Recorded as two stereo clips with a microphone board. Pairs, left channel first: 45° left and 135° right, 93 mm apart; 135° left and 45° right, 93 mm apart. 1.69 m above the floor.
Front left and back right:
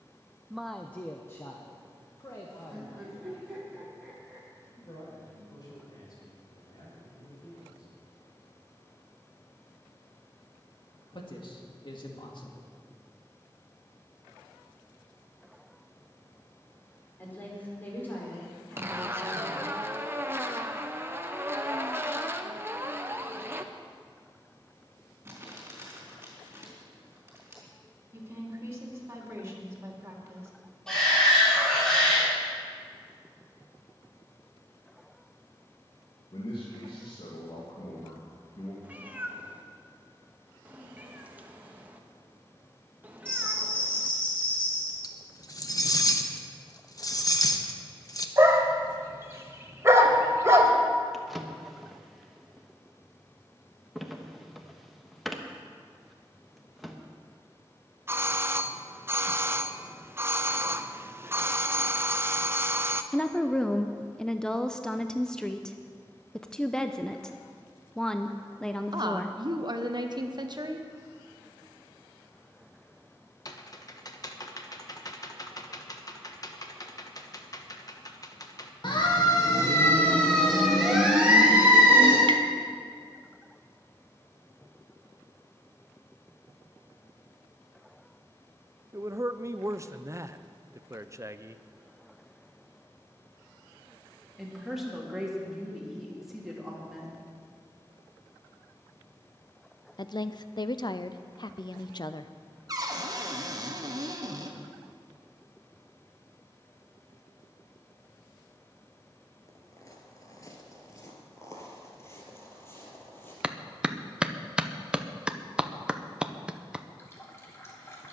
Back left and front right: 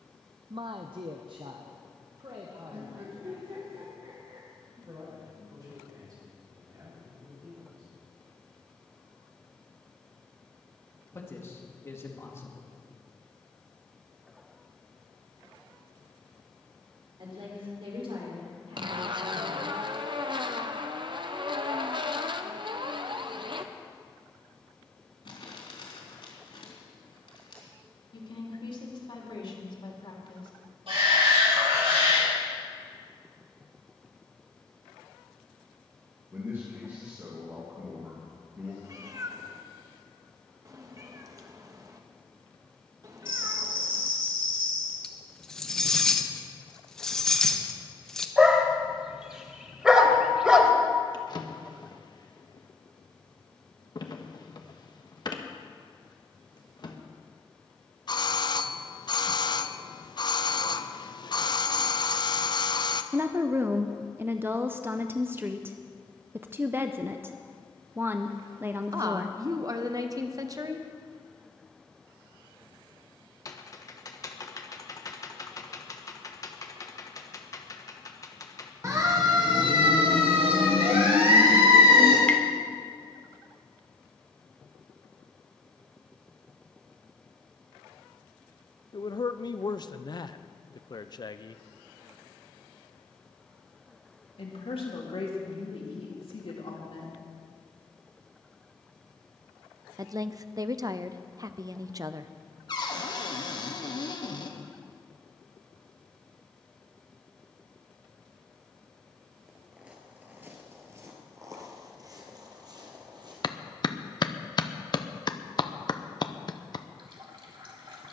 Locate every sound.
0.5 s a man speaking: 55° right, 0.5 m; by 3.7 s 5° right, 3 m
2.7 s laughter: 45° right, 3.5 m
4.7 s a man speaking: straight ahead, 5.5 m
11.1 s a man speaking: 75° left, 2 m
17.2 s a woman speaking: 25° right, 5 m
18.8 s a zipper: 70° right, 0.8 m
25.2 s crumpling: 160° left, 3.5 m
28.1 s a woman speaking: 160° left, 3 m
30.9 s a shout: 35° right, 4.5 m
36.3 s a man speaking: 15° left, 2.5 m
38.8 s a cat meowing: 70° right, 1.1 m
43.2 s a bell: 120° left, 4 m
45.0 s cutlery clinking: 55° left, 1.0 m
48.4 s a dog barking: 115° right, 1.6 m
51.1 s a drawer: 135° left, 1.2 m
58.1 s a doorbell: 165° left, 0.5 m
63.1 s a woman speaking: 25° right, 0.6 m
68.9 s a woman speaking: 95° right, 1.2 m
73.5 s typing on a keyboard: 90° left, 1.1 m
78.8 s a siren: 10° left, 2 m; by 82.2 s 70° right, 3.5 m
82.3 s tapping: 155° right, 0.6 m
88.9 s a man speaking: 170° left, 0.6 m
94.4 s a woman speaking: 140° left, 3 m
100.0 s a woman speaking: 5° left, 0.6 m
102.7 s a cupboard door: 175° left, 1.3 m
109.5 s footsteps: 35° left, 2 m; by 113.3 s 20° right, 3.5 m
113.4 s a clap: 150° left, 0.6 m
117.0 s a running tap: 15° right, 2 m